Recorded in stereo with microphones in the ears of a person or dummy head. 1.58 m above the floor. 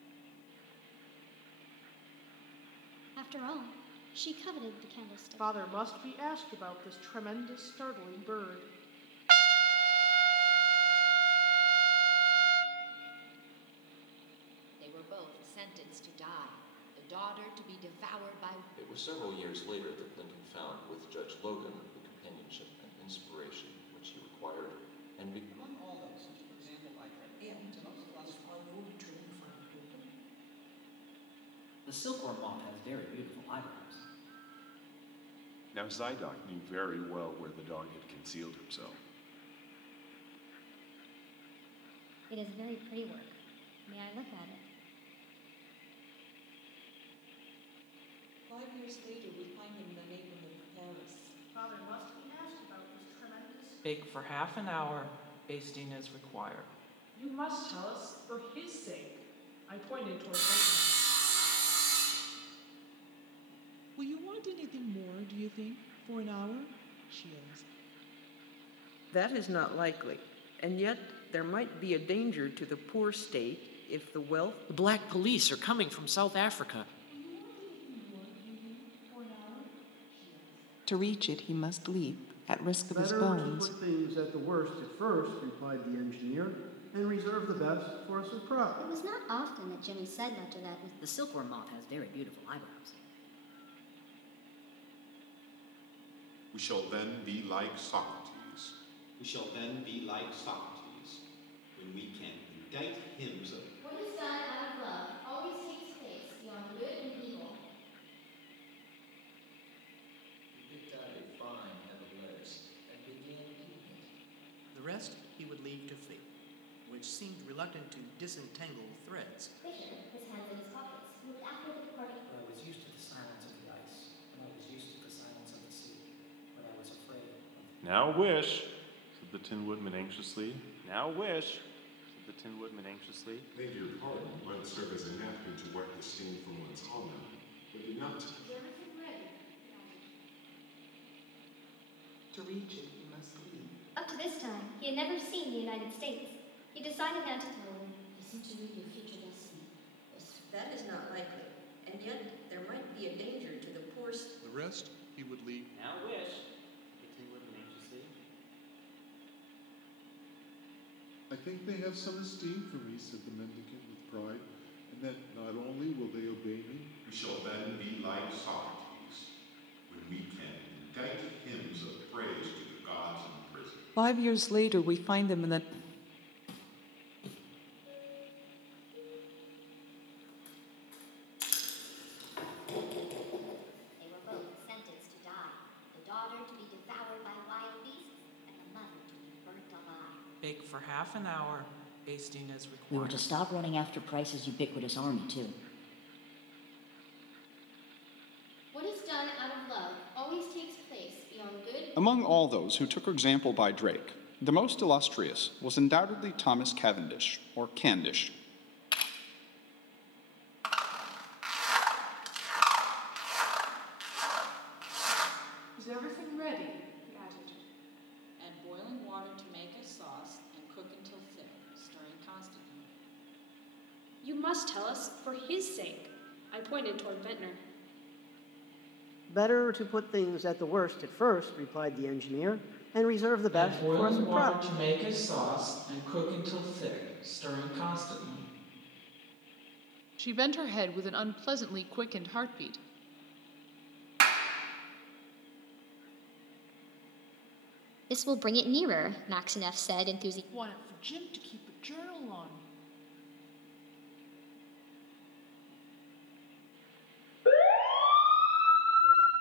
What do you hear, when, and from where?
3.2 s a woman speaking: 30° right (ahead or behind), 0.8 m
5.4 s a woman speaking: 5° right (ahead or behind), 0.9 m
9.3 s a trumpet: 45° right (ahead or behind), 0.7 m
14.8 s a woman speaking: 45° right (ahead or behind), 1.6 m
18.8 s a man speaking: 35° left (ahead or behind), 3 m
25.5 s a man speaking: 5° right (ahead or behind), 7.5 m
27.4 s a woman speaking: 55° right (ahead or behind), 2.5 m
31.9 s a man speaking: 30° left (ahead or behind), 2 m
35.7 s a man speaking: 10° left (ahead or behind), 1.5 m
42.3 s a woman speaking: 30° right (ahead or behind), 1.1 m
48.5 s a woman speaking: 40° right (ahead or behind), 5 m
51.5 s a woman speaking: 70° left (ahead or behind), 7.5 m
53.8 s a woman speaking: 5° left (ahead or behind), 1.2 m
57.1 s a woman speaking: centre (ahead or behind), 6 m
60.3 s sawing: 75° right (ahead or behind), 6.5 m
64.0 s a woman speaking: 40° right (ahead or behind), 0.7 m
69.1 s a woman speaking: 50° left (ahead or behind), 0.6 m
74.7 s a man speaking: 75° left (ahead or behind), 0.6 m
77.1 s a woman speaking: 5° left (ahead or behind), 8 m
80.9 s a woman speaking: 35° left (ahead or behind), 0.7 m
82.9 s a man speaking: 75° right (ahead or behind), 1.3 m
88.8 s a woman speaking: 15° right (ahead or behind), 1.7 m
91.0 s a man speaking: 75° left (ahead or behind), 0.9 m
96.5 s a man speaking: 75° right (ahead or behind), 1.9 m
99.2 s a man speaking: 55° left (ahead or behind), 3.5 m
103.8 s a woman speaking: 10° right (ahead or behind), 8.5 m
110.5 s a man speaking: 70° right (ahead or behind), 5.5 m
114.7 s a man speaking: 75° right (ahead or behind), 1.3 m
119.6 s a woman speaking: 35° left (ahead or behind), 8 m
122.3 s a man speaking: 80° left, 6 m
127.8 s a man speaking: 30° right (ahead or behind), 0.8 m
130.8 s a man speaking: 10° right (ahead or behind), 0.6 m
133.5 s a man speaking: 80° left, 6.5 m
138.4 s a woman speaking: 5° left (ahead or behind), 9.5 m
142.3 s a woman speaking: 10° right (ahead or behind), 3 m
144.0 s a woman speaking: 10° left (ahead or behind), 5.5 m
147.6 s a woman speaking: 25° right (ahead or behind), 3.5 m
150.5 s a woman speaking: 85° right, 4 m
154.4 s a man speaking: 65° right (ahead or behind), 1.0 m
155.7 s a man speaking: 50° right (ahead or behind), 3 m
161.3 s a man speaking: 60° left (ahead or behind), 1.1 m
167.1 s a man speaking: 65° right (ahead or behind), 8.5 m
174.0 s a woman speaking: 20° left (ahead or behind), 0.5 m
175.7 s footsteps: 70° left (ahead or behind), 5 m; by 177.4 s 50° left (ahead or behind), 3 m
177.8 s a chime: 50° left (ahead or behind), 3 m
181.4 s writing: 40° left (ahead or behind), 3 m
184.0 s a woman speaking: 65° left (ahead or behind), 4.5 m
190.4 s a woman speaking: 80° right, 1.2 m
192.9 s a man speaking: 40° left (ahead or behind), 0.7 m
198.7 s a woman speaking: 35° left (ahead or behind), 2 m
202.0 s a man speaking: 40° left (ahead or behind), 0.5 m
208.9 s a camera shutter: 20° left (ahead or behind), 0.6 m
210.6 s a zipper: centre (ahead or behind), 1.4 m
215.8 s a woman speaking: 15° right (ahead or behind), 8.5 m
218.4 s a woman speaking: 30° right (ahead or behind), 3 m
224.2 s a woman speaking: 35° right (ahead or behind), 2.0 m
229.3 s a man speaking: 10° left (ahead or behind), 0.5 m
233.5 s a woman speaking: 30° right (ahead or behind), 7 m
240.2 s a woman speaking: 20° right (ahead or behind), 0.6 m
244.2 s a clap: 60° right (ahead or behind), 1.8 m
248.1 s a woman speaking: 20° right (ahead or behind), 0.6 m
250.5 s a woman speaking: 10° left (ahead or behind), 1.3 m
257.4 s a siren: 75° left (ahead or behind), 4 m; by 259.3 s 80° left, 3 m